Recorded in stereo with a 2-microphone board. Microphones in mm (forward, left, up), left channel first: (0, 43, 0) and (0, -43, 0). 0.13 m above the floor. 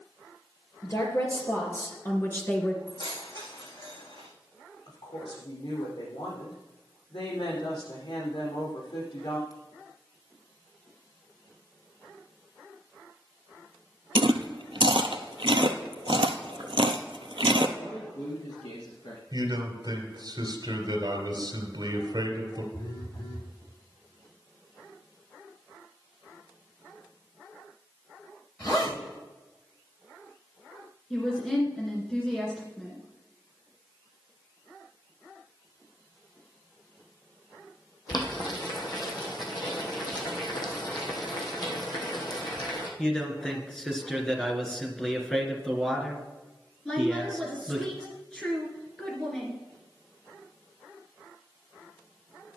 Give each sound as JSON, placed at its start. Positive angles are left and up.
{"t": 0.8, "sound": "a woman speaking", "side_deg": 35, "distance_m": 3.5}
{"t": 2.9, "sound": "keys jangling", "side_deg": 80, "distance_m": 5.5}
{"t": 4.9, "sound": "a woman speaking", "side_deg": 75, "distance_m": 5.0}
{"t": 9.5, "sound": "a ringtone", "side_deg": -40, "distance_m": 2.5}
{"t": 14.2, "sound": "chewing", "side_deg": -75, "distance_m": 1.0}
{"t": 17.8, "sound": "a man speaking", "side_deg": 50, "distance_m": 2.5}
{"t": 19.3, "sound": "a man speaking", "side_deg": -55, "distance_m": 2.5}
{"t": 22.7, "sound": "a phone buzzing", "side_deg": 75, "distance_m": 5.5}
{"t": 28.6, "sound": "a zipper", "side_deg": 45, "distance_m": 5.0}
{"t": 31.1, "sound": "a woman speaking", "side_deg": 10, "distance_m": 1.9}
{"t": 38.1, "sound": "boiling", "side_deg": 55, "distance_m": 2.0}
{"t": 43.0, "sound": "a man speaking", "side_deg": 5, "distance_m": 2.5}
{"t": 46.9, "sound": "a woman speaking", "side_deg": 10, "distance_m": 1.9}